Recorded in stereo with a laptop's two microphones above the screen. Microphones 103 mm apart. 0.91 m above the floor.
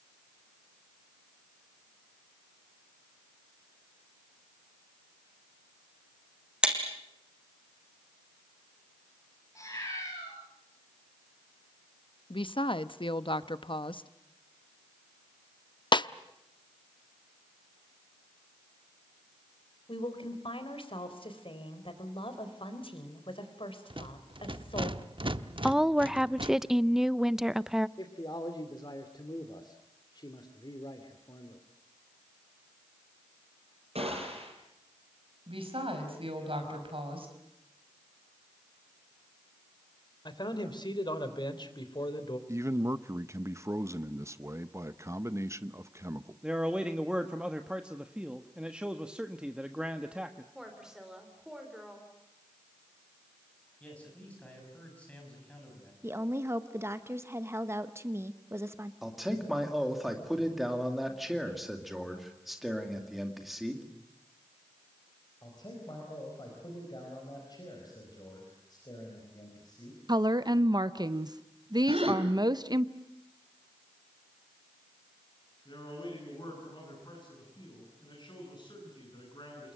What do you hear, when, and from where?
6.6 s breaking glass: 10° right (ahead or behind), 2 m
9.6 s a cat meowing: 30° left (ahead or behind), 5.5 m
12.3 s a woman speaking: 55° left (ahead or behind), 0.9 m
15.9 s a snare drum: 50° left (ahead or behind), 0.5 m
19.9 s a woman speaking: 60° left (ahead or behind), 3.5 m
23.9 s a rattle: 55° right (ahead or behind), 0.9 m
25.6 s a woman speaking: 5° right (ahead or behind), 0.6 m
28.0 s a man speaking: 45° left (ahead or behind), 2 m
34.0 s a gunshot: 75° right (ahead or behind), 6 m
35.5 s a woman speaking: 60° right (ahead or behind), 5 m
40.2 s a man speaking: 45° left (ahead or behind), 3 m
42.5 s a man speaking: 30° right (ahead or behind), 0.7 m
46.4 s a man speaking: 10° right (ahead or behind), 1.2 m
50.5 s a woman speaking: 5° right (ahead or behind), 3.5 m
53.8 s a man speaking: 10° left (ahead or behind), 6.5 m
56.0 s a woman speaking: 25° right (ahead or behind), 1.0 m
59.0 s a man speaking: centre (ahead or behind), 2 m
65.4 s a man speaking: 40° left (ahead or behind), 4.5 m
70.1 s a woman speaking: 40° right (ahead or behind), 0.8 m
71.9 s a gasp: 70° right (ahead or behind), 3.5 m
75.7 s a man speaking: 45° left (ahead or behind), 9.5 m